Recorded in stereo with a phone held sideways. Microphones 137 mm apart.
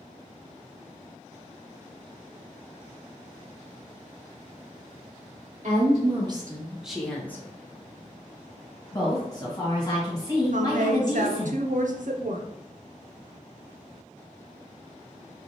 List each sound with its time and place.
5.6 s a woman speaking: 60° right (ahead or behind), 0.7 m; by 7.5 s 15° left (ahead or behind), 0.8 m
8.9 s a woman speaking: 30° left (ahead or behind), 1.4 m
10.5 s a woman speaking: 65° right (ahead or behind), 0.5 m